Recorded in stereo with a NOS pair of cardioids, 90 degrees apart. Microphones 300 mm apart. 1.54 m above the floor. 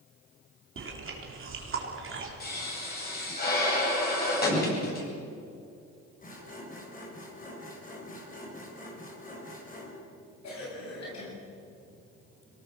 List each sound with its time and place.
0.8 s chewing: 45° right, 4 m
2.4 s a pop: 30° left, 9.5 m
6.2 s sawing: 30° left, 5.5 m
10.4 s a cough: 60° left, 8.5 m